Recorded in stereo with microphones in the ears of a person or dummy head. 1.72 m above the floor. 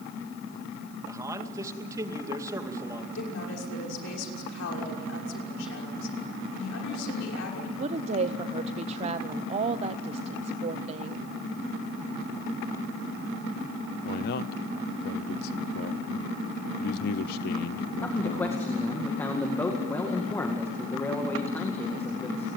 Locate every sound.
1.1 s a man speaking: 20° right (ahead or behind), 2.5 m
3.1 s a woman speaking: 75° left (ahead or behind), 6 m
7.8 s a woman speaking: 35° right (ahead or behind), 0.7 m
14.1 s a man speaking: 55° left (ahead or behind), 0.7 m
18.0 s a man speaking: 15° left (ahead or behind), 2 m